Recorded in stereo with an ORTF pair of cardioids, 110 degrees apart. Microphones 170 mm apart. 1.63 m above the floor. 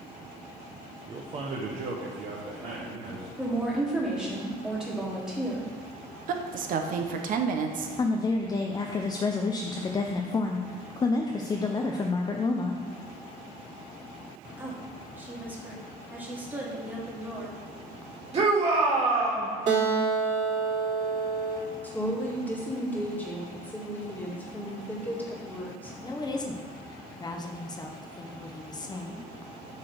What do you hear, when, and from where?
1.1 s a man speaking: 25° right, 0.8 m; by 3.3 s 75° right, 2.0 m
3.4 s a woman speaking: 5° right, 1.7 m
6.3 s a woman speaking: 60° right, 0.9 m
8.0 s a woman speaking: 25° left, 0.6 m
14.6 s a woman speaking: 10° right, 1.7 m
18.3 s a shout: 40° right, 3 m
19.7 s a guitar: 50° right, 3 m
21.8 s a woman speaking: 10° left, 1.7 m
26.0 s a woman speaking: 25° left, 0.9 m